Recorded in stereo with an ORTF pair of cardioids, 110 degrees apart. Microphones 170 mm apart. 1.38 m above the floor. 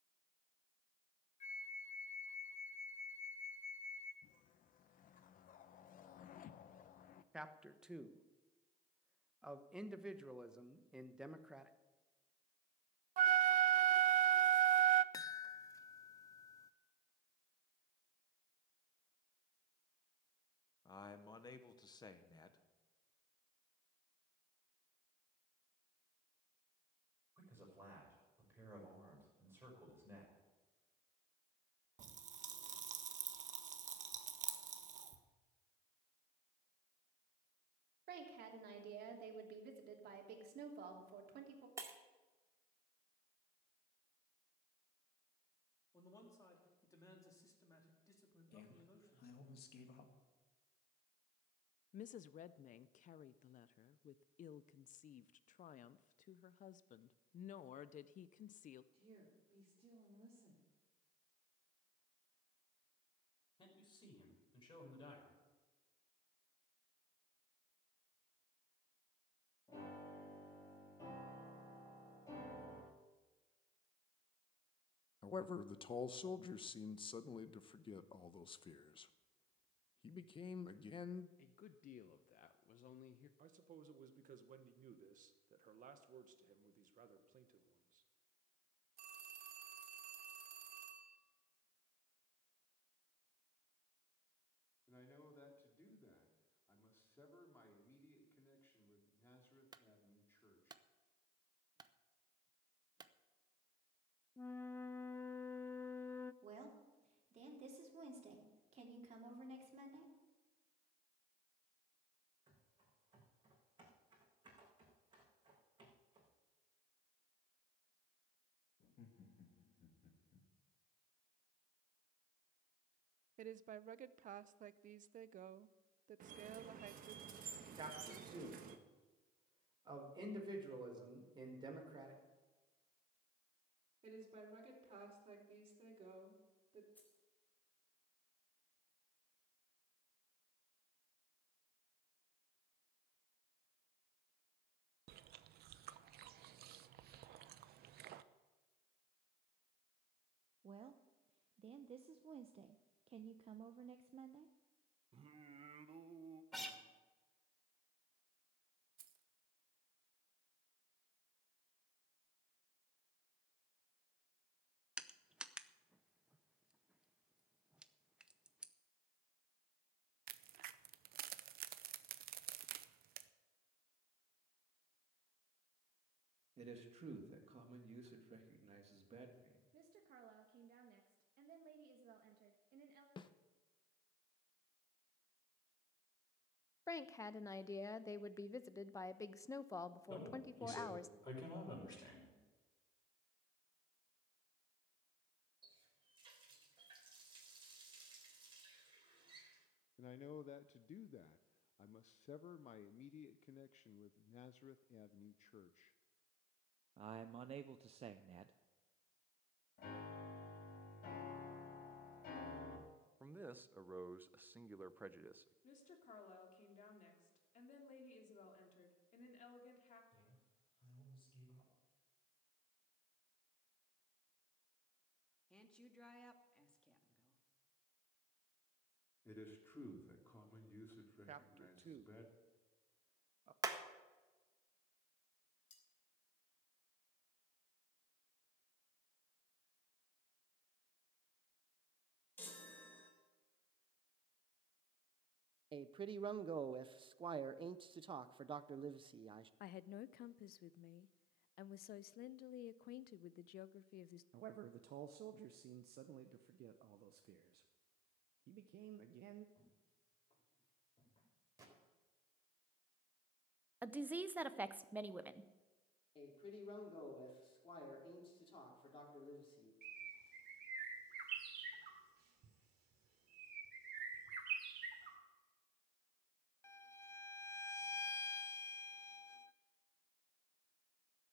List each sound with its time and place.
1.4 s a flute: 45° left, 1.2 m
4.2 s a whoosh: 55° left, 0.8 m
7.3 s a man speaking: 5° right, 1.1 m
13.2 s a flute: 55° right, 0.5 m
15.1 s a chime: 20° left, 0.6 m
20.9 s a man speaking: 25° left, 1.1 m
27.4 s a man speaking: 15° right, 6 m
32.0 s a pop: 45° right, 1.4 m
38.1 s a woman speaking: 70° right, 3 m
41.8 s breaking glass: 15° right, 2 m
45.9 s a man speaking: 20° left, 3.5 m
48.5 s a man speaking: 70° left, 2.5 m
51.9 s a woman speaking: 50° left, 0.6 m
58.9 s a woman speaking: 35° right, 3.5 m
63.6 s a man speaking: 30° left, 5 m
69.7 s a piano: 20° left, 6 m
75.2 s a man speaking: 30° left, 0.9 m
81.4 s a man speaking: 55° left, 0.7 m
83.4 s a man speaking: 55° right, 1.6 m
89.0 s a phone ringing: 70° right, 2.5 m
94.9 s a man speaking: 15° left, 3.5 m
99.7 s a clunk: 25° right, 0.7 m
104.4 s a flute: 15° left, 0.6 m
106.4 s a woman speaking: 40° right, 4 m
112.5 s running footsteps: 30° right, 5.5 m
118.8 s laughter: 50° left, 1.8 m
123.4 s a woman speaking: 50° right, 0.6 m
126.2 s a squeak: 55° right, 1.3 m
127.8 s a man speaking: 25° right, 4.5 m
134.0 s a woman speaking: 35° right, 5.5 m
136.9 s keys jangling: 10° left, 3 m
145.1 s chewing: 70° right, 0.7 m
150.6 s a woman speaking: 35° right, 0.7 m
155.1 s singing: 35° right, 1.0 m
156.5 s a guitar: straight ahead, 2.5 m
159.0 s keys jangling: 60° right, 0.9 m
165.0 s crushing: 5° right, 0.7 m
170.3 s a crack: 65° right, 0.7 m
176.6 s a man speaking: 40° right, 2.5 m
179.7 s a woman speaking: 65° right, 1.4 m
183.2 s a snare drum: 30° left, 0.7 m
186.9 s a woman speaking: 20° left, 0.8 m
190.1 s a man speaking: 25° left, 6.5 m
195.6 s a running tap: 30° right, 4 m
200.0 s a man speaking: 45° left, 0.5 m
207.0 s a man speaking: 40° right, 0.5 m
209.8 s a piano: 65° left, 4 m
213.2 s a man speaking: 10° right, 0.7 m
215.6 s a woman speaking: 45° left, 3 m
220.1 s a man speaking: 35° left, 7 m
225.5 s a woman speaking: 5° left, 2 m
229.2 s a man speaking: 15° left, 3 m
231.3 s a man speaking: 40° right, 0.9 m
233.6 s hammering: 20° right, 1.4 m
235.7 s cutlery clinking: 40° left, 4 m
242.4 s a chime: 10° left, 2.5 m
245.7 s a man speaking: 30° right, 0.7 m
249.6 s a woman speaking: 70° left, 0.5 m
254.3 s a man speaking: 70° right, 0.8 m
259.6 s footsteps: 30° left, 7 m
261.6 s a gunshot: 20° right, 4.5 m
263.8 s a woman speaking: 10° right, 0.8 m
266.1 s a man speaking: 30° left, 4.5 m
269.8 s a bird: 70° right, 2.5 m
276.6 s a violin: 15° left, 0.7 m